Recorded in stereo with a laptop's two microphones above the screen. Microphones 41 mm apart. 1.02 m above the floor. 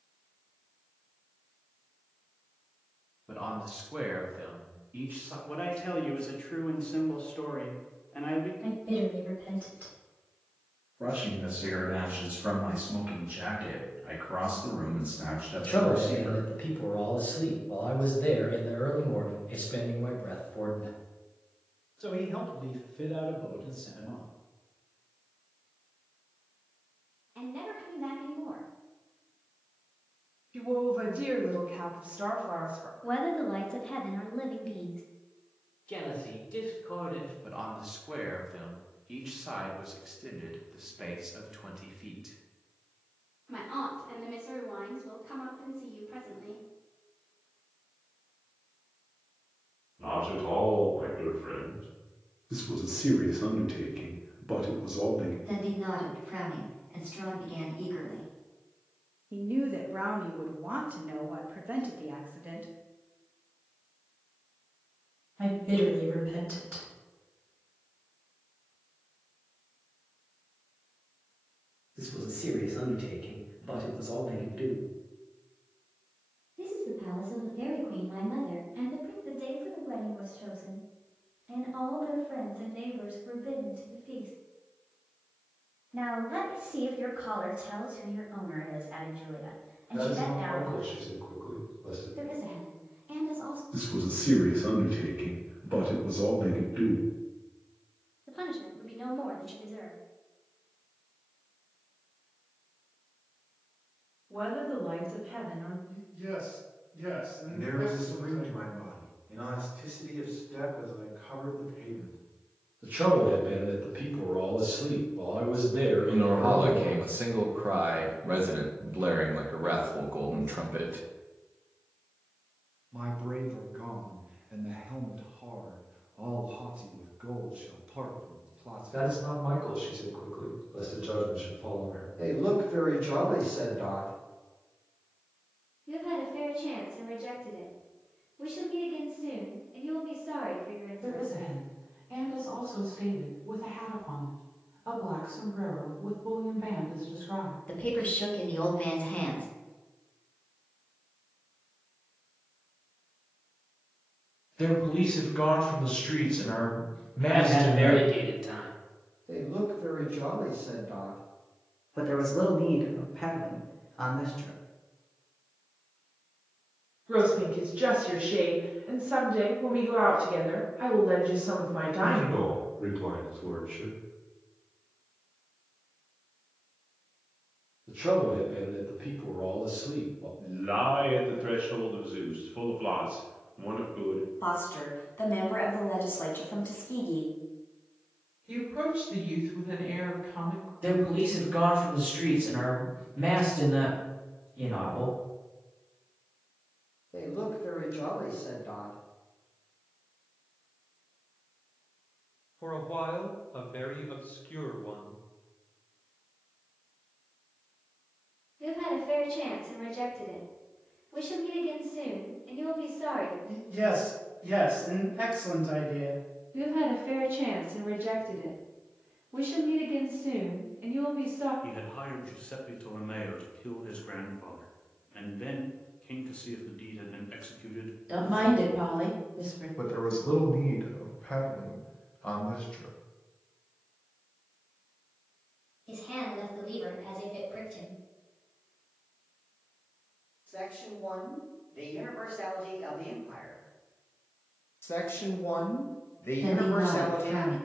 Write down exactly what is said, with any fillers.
But on the square, Phil, each si what I tell you is a true and simple story, and I le I bitterly repented. Brushing the cigarette ashes from my smoking jacket, I crossed the room and snatched The up the trouble, Sam, is receiver. that the people were all asleep while I was there in the early morning expending my breath for them. So he helped Leif fit out a boat and sent him off. And never coming back anymore. He wove a dear little cap of starflowers for Whether the lights of heaven are living beings. Jealousy, discord, and But on the square, Phil, each side was extended the space of twenty feet. My aunt and the Miss Irwines will come up and see you presently. Not at all, my good friend. This was a serious undertaking, but it was all they could. Then he nodded, frowning, and Strahd began eagerly. He knew that Brownie would want to know what prevented the accident. I bitterly repented. This was a serious undertaking, but it was all they could do. This is the palace of the Fairy Queen, my mother, and the prin- The day for the wedding was chosen, and all their friends and neighbors were bidden to the feast. Now let me see if your collar tells who your owner is, added Julia. And that she is bent not down. Michael, she said quickly. Lest it... There is a heaven, and as also... This was a serious undertaking, but it was all they could do. The punishment would be no more than she deserved. Whether the lights of heaven are... Y yes, yes. And, and there was a spring to my body, an elasticity of step as I covered the pavement. The trouble had been that the people were all asleep while I was there in the Norhala early came morning. A single cry, resonant, blaring like a wrathful golden trumpet. My brave are gone, and the helmet hard, all haughty with gold, shall part from the plaza. That is not Michael, she said quickly, lest a judgment should fall on her. They look very jolly, said Dot. You have had a fair chance and rejected it. We shall meet again soon, and you will be sorry for your insolence. There is a heaven, and as also stated, with a hat upon it. A black sombrero with bullion band is described. The paper shook in the old man's hands. Their police have gone from the streets and are massed. I've had a variegated time. They look very jolly, said Dot. But there was little need of peddling on this trip. Rose pink is just your shade, and some day when we go out together, I will lend you some of my diamonds. Not at all, replied his lordship. The trouble had been that the people were all asleep. Lie at the threshold of Zeus, full of lots, one of good. Foster, the member of the legislature from Tuskegee. He approached the youth with an air of comic. Their police have gone from the streets and are massed in the... Inaudible. They look very jolly, said Dot. For a while, a very obscure one. You have had a fair chance and rejected it. We shall meet again soon, and you will be sorry. Y yes, yes, an excellent idea. You have had a fair chance and rejected it. We shall meet again soon, and you will be sorry. He had hired Giuseppe Tolomeo to kill his grandfather, and then came to see if the deed had been executed. Don't mind it, Polly, whispered. But there was little need of peddling on this trip. His hand left the lever as if it pricked him. Section one, the universality of the empire. Section one, the then universality...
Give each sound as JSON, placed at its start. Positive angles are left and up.
{"t": 3.3, "sound": "a man speaking", "side_deg": 10, "distance_m": 0.8}
{"t": 5.5, "sound": "a man speaking", "side_deg": 25, "distance_m": 0.7}
{"t": 8.6, "sound": "a woman speaking", "side_deg": -50, "distance_m": 1.4}
{"t": 11.0, "sound": "a man speaking", "side_deg": -35, "distance_m": 1.0}
{"t": 15.6, "sound": "a man speaking", "side_deg": 40, "distance_m": 0.6}
{"t": 22.0, "sound": "a man speaking", "side_deg": 10, "distance_m": 0.6}
{"t": 27.4, "sound": "a woman speaking", "side_deg": -45, "distance_m": 0.6}
{"t": 30.5, "sound": "a woman speaking", "side_deg": -35, "distance_m": 0.6}
{"t": 33.0, "sound": "a woman speaking", "side_deg": 20, "distance_m": 0.5}
{"t": 35.9, "sound": "a man speaking", "side_deg": 30, "distance_m": 0.8}
{"t": 37.4, "sound": "a man speaking", "side_deg": -10, "distance_m": 0.7}
{"t": 43.5, "sound": "a woman speaking", "side_deg": -25, "distance_m": 0.6}
{"t": 50.0, "sound": "a man speaking", "side_deg": -55, "distance_m": 1.7}
{"t": 52.5, "sound": "a man speaking", "side_deg": -10, "distance_m": 0.6}
{"t": 55.5, "sound": "a woman speaking", "side_deg": -55, "distance_m": 1.5}
{"t": 59.3, "sound": "a woman speaking", "side_deg": -45, "distance_m": 0.6}
{"t": 65.4, "sound": "a woman speaking", "side_deg": -55, "distance_m": 1.8}
{"t": 72.0, "sound": "a man speaking", "side_deg": -30, "distance_m": 1.1}
{"t": 76.6, "sound": "a woman speaking", "side_deg": -50, "distance_m": 0.5}
{"t": 79.2, "sound": "a woman speaking", "side_deg": -35, "distance_m": 1.0}
{"t": 85.9, "sound": "a woman speaking", "side_deg": -30, "distance_m": 1.4}
{"t": 89.9, "sound": "a man speaking", "side_deg": -25, "distance_m": 1.5}
{"t": 92.2, "sound": "a woman speaking", "side_deg": -45, "distance_m": 0.5}
{"t": 93.7, "sound": "a man speaking", "side_deg": -75, "distance_m": 1.4}
{"t": 98.3, "sound": "a woman speaking", "side_deg": 0, "distance_m": 0.8}
{"t": 104.3, "sound": "a woman speaking", "side_deg": -25, "distance_m": 0.8}
{"t": 105.9, "sound": "a man speaking", "side_deg": -40, "distance_m": 0.6}
{"t": 107.5, "sound": "a man speaking", "side_deg": -55, "distance_m": 1.6}
{"t": 112.8, "sound": "a man speaking", "side_deg": -45, "distance_m": 0.9}
{"t": 116.1, "sound": "a man speaking", "side_deg": -55, "distance_m": 0.5}
{"t": 122.9, "sound": "a man speaking", "side_deg": -30, "distance_m": 0.6}
{"t": 128.9, "sound": "a man speaking", "side_deg": -25, "distance_m": 1.0}
{"t": 132.2, "sound": "a man speaking", "side_deg": -55, "distance_m": 1.7}
{"t": 135.9, "sound": "a woman speaking", "side_deg": -20, "distance_m": 0.7}
{"t": 141.0, "sound": "a woman speaking", "side_deg": -70, "distance_m": 1.2}
{"t": 147.7, "sound": "a woman speaking", "side_deg": 40, "distance_m": 0.6}
{"t": 154.6, "sound": "a man speaking", "side_deg": 20, "distance_m": 0.5}
{"t": 157.3, "sound": "a man speaking", "side_deg": -10, "distance_m": 0.6}
{"t": 159.3, "sound": "a man speaking", "side_deg": -60, "distance_m": 0.9}
{"t": 162.0, "sound": "a man speaking", "side_deg": 5, "distance_m": 0.6}
{"t": 167.1, "sound": "a woman speaking", "side_deg": -30, "distance_m": 0.7}
{"t": 172.0, "sound": "a man speaking", "side_deg": -50, "distance_m": 1.2}
{"t": 177.9, "sound": "a man speaking", "side_deg": -25, "distance_m": 0.7}
{"t": 180.4, "sound": "a man speaking", "side_deg": -30, "distance_m": 0.6}
{"t": 184.4, "sound": "a woman speaking", "side_deg": 60, "distance_m": 0.8}
{"t": 188.5, "sound": "a woman speaking", "side_deg": -35, "distance_m": 1.3}
{"t": 190.8, "sound": "a man speaking", "side_deg": -45, "distance_m": 1.2}
{"t": 197.1, "sound": "a man speaking", "side_deg": 45, "distance_m": 0.6}
{"t": 202.6, "sound": "a man speaking", "side_deg": 45, "distance_m": 0.5}
{"t": 208.6, "sound": "a woman speaking", "side_deg": -5, "distance_m": 1.2}
{"t": 213.4, "sound": "a man speaking", "side_deg": -50, "distance_m": 1.1}
{"t": 216.5, "sound": "a woman speaking", "side_deg": -55, "distance_m": 0.8}
{"t": 221.6, "sound": "a man speaking", "side_deg": 30, "distance_m": 0.6}
{"t": 228.1, "sound": "a woman speaking", "side_deg": -35, "distance_m": 1.1}
{"t": 229.8, "sound": "a man speaking", "side_deg": 25, "distance_m": 0.6}
{"t": 235.9, "sound": "a woman speaking", "side_deg": -15, "distance_m": 1.4}
{"t": 240.5, "sound": "a man speaking", "side_deg": -45, "distance_m": 1.4}
{"t": 244.8, "sound": "a man speaking", "side_deg": 75, "distance_m": 0.5}
{"t": 246.4, "sound": "a woman speaking", "side_deg": -55, "distance_m": 1.2}